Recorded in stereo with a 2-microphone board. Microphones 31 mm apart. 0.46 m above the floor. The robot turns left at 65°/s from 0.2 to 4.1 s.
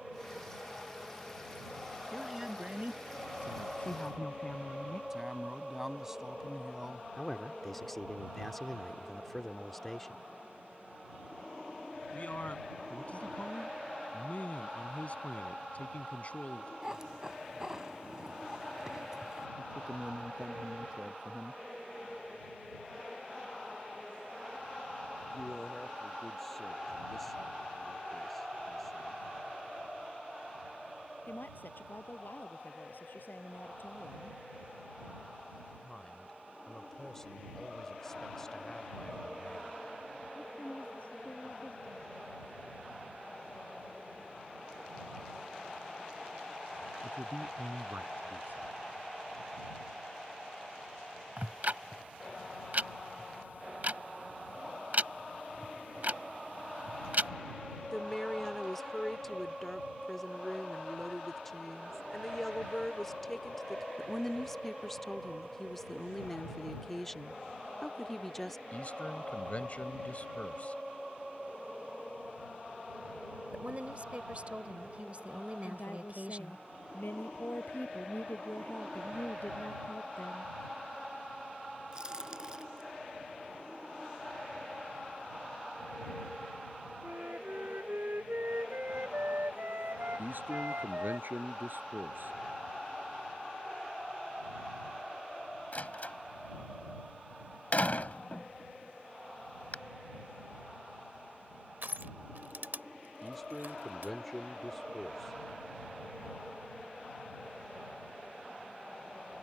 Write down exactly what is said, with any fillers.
Here I am, Granny. They have no family. Tam rode down the sloping hill. However, they succeeded in passing the night without further molestation. We are, what did they call it? Man on his planet, taking control. I took a moment and answered for him. You will have a good search on this side of the place, I said. You might set Chicago wild with her voice if she sang in the auditorium. Mind, I'm a person who always expects to have my own way. It will be only right to do so. The Mariana was hurried to a dark prison room and loaded with chains, and the yellow bird was taken to the... But when the newspapers told him that he was the only man for the occasion, how could he be just... Eastern Convention dispersed. But when the newspapers told him that he was the only man and for I the occasion... Say, many poor people needed your help, and you did not help them. Eastern Convention dispersed. Eastern Convention dispersed.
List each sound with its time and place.
2.1 s a man speaking: 5° left; by 3.7 s 95° right
3.8 s a woman speaking: 50° left (ahead or behind); by 5.0 s 30° left (ahead or behind)
5.1 s a man speaking: 10° right (ahead or behind)
7.2 s a man speaking: 10° left (ahead or behind)
12.1 s a man speaking: 45° left (ahead or behind)
16.8 s a cat meowing: 15° right (ahead or behind)
19.6 s a man speaking: 30° right (ahead or behind)
25.3 s a man speaking: 10° left (ahead or behind)
31.3 s a woman speaking: 80° left
35.8 s a woman speaking: 20° left (ahead or behind)
40.4 s a woman speaking: 50° left (ahead or behind)
47.0 s a man speaking: 70° right (ahead or behind)
51.4 s ticking: 60° right (ahead or behind)
57.9 s a woman speaking: 5° left (ahead or behind)
64.0 s a woman speaking: 5° left (ahead or behind)
68.7 s a man speaking: 45° left (ahead or behind)
73.5 s a woman speaking: 40° right (ahead or behind)
75.6 s a woman speaking: 80° left
81.9 s a crack: 25° right (ahead or behind)
87.0 s a flute: 75° right (ahead or behind)
90.2 s a man speaking: 80° right
95.7 s a door slam: 55° left (ahead or behind)
101.8 s crushing: 70° right (ahead or behind)
103.2 s a man speaking: 5° left (ahead or behind)